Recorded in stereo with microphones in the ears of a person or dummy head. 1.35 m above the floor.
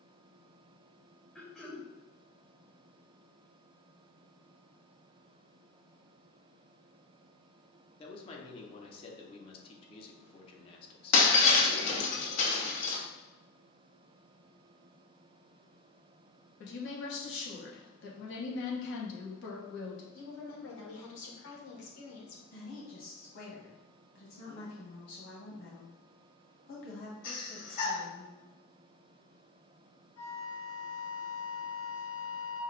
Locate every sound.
1.4 s throat clearing: 5° left (ahead or behind), 0.9 m
8.0 s a man speaking: 35° left (ahead or behind), 0.9 m
11.1 s breaking glass: 40° left (ahead or behind), 1.1 m
16.6 s a woman speaking: 70° left (ahead or behind), 1.4 m
20.1 s a woman speaking: 80° left, 1.5 m
22.5 s a woman speaking: 65° left (ahead or behind), 1.5 m
27.2 s breathing: 50° left (ahead or behind), 1.8 m
30.2 s a flute: 80° left, 1.9 m